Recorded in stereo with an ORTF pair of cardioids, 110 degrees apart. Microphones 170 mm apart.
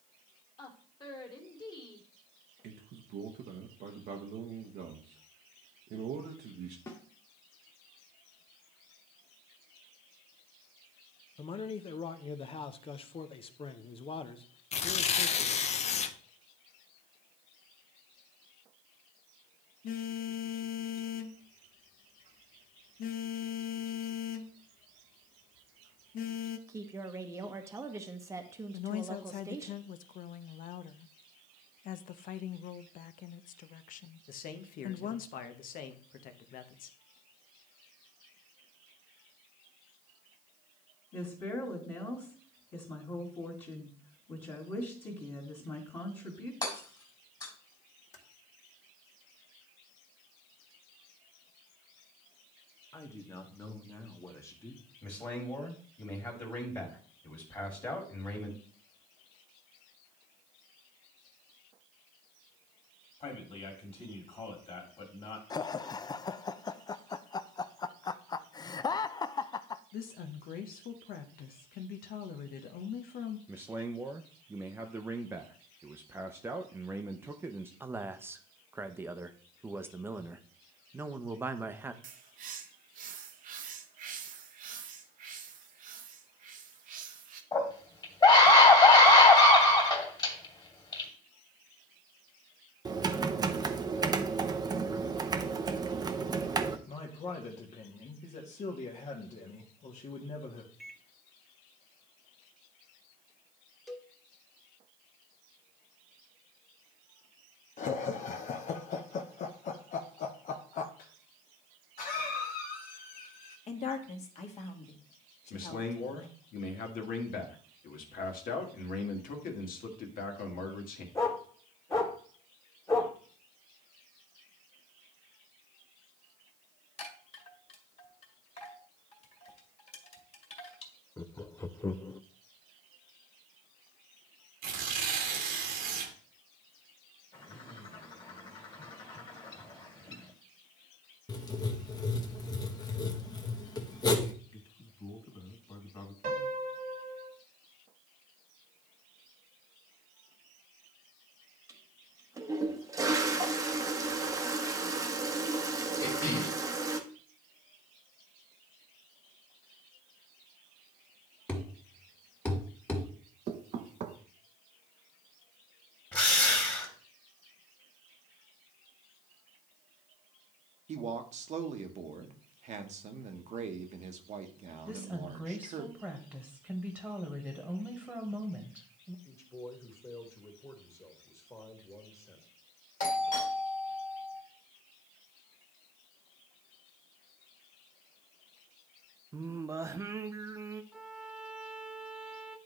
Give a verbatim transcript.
A third indeed. It was brought about by the Babylonian gods in order to destroy. From underneath a rock near the house gushed forth a spring whose waters, keep your radio or television set tuned to a local station. The noise outside the tent was growing louder as the fighting rolled back in its direction. The same fears have inspired the same protective methods. This barrel of nails is my whole fortune, which I wish to give as my contribution. I do not know now what I should do. Miss Langmore, you may have the ring back. It was passed out in Raymond. Privately, I continue to call it that, but not. This ungraceful practice can be tolerated only from... Miss Langmore, you may have the ring back. It was passed out, and Raymond took it and... Alas, cried the other, who was the milliner, no one will buy my hat. My private opinion is that Sylvia hadn't any, or she would never have... In darkness, I found it. Miss Langmore, you may have the ring back. It was passed out, and Raymond took it and slipped it back on Margaret's hand. He walked slowly aboard, handsome and grave in his white gown. This ungraceful practice can be tolerated only for a moment. Each boy who failed to report himself was fined one cent.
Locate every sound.
0.6 s a woman speaking: 30° left, 2 m
2.6 s a man speaking: 70° right, 1.0 m
6.9 s a snare drum: 20° left, 2 m
11.4 s a man speaking: 40° left, 0.7 m
14.7 s tearing paper: 45° left, 0.6 m
19.8 s a phone buzzing: 65° left, 0.7 m
26.7 s a woman speaking: 20° right, 1.0 m
28.7 s a woman speaking: 60° left, 0.5 m
34.3 s a man speaking: 60° left, 0.9 m
41.1 s a woman speaking: 35° left, 2 m
46.6 s hammering: 25° left, 2.5 m
48.1 s typing on a keyboard: 50° left, 1.7 m
52.9 s a man speaking: 20° left, 1.4 m
55.0 s a man speaking: 25° left, 2 m
63.2 s a man speaking: 35° left, 2 m
65.5 s laughter: 25° left, 0.5 m
69.9 s a woman speaking: 70° left, 0.8 m
73.5 s a man speaking: 15° right, 0.7 m
77.8 s a man speaking: 15° right, 0.8 m
82.0 s a bird: 60° right, 0.9 m
87.5 s a scream: 25° left, 2.5 m
92.8 s typing on a keyboard: 25° right, 0.7 m
96.9 s a man speaking: 45° left, 1.3 m
100.8 s a microwave: straight ahead, 0.9 m
103.9 s a cowbell: straight ahead, 0.7 m
107.8 s laughter: 50° left, 0.7 m
111.0 s a cough: 65° left, 1.6 m
113.7 s a woman speaking: 45° left, 1.6 m
115.5 s a man speaking: 65° left, 1.7 m
121.2 s a dog barking: 20° left, 1.8 m
127.0 s a chime: 45° left, 2 m
131.2 s laughter: 15° left, 0.5 m
134.6 s tearing paper: 65° right, 1.4 m
137.3 s a bird: 30° left, 2 m
141.3 s writing: 25° left, 1.2 m
144.5 s a man speaking: 30° left, 2.5 m
146.2 s a piano: 60° right, 1.7 m
151.7 s a toilet flushing: 20° right, 1.0 m
156.0 s a cough: 25° left, 2.5 m
161.5 s a thud: 15° left, 2.0 m
163.5 s knocking: 50° right, 0.8 m
166.1 s a drill: 15° left, 1.8 m
170.9 s a man speaking: 45° right, 1.1 m
174.8 s a woman speaking: straight ahead, 1.6 m
179.2 s a man speaking: 20° left, 1.7 m
183.0 s a doorbell: 55° left, 1.9 m
189.3 s singing: 20° right, 0.5 m
190.9 s a violin: 5° right, 0.6 m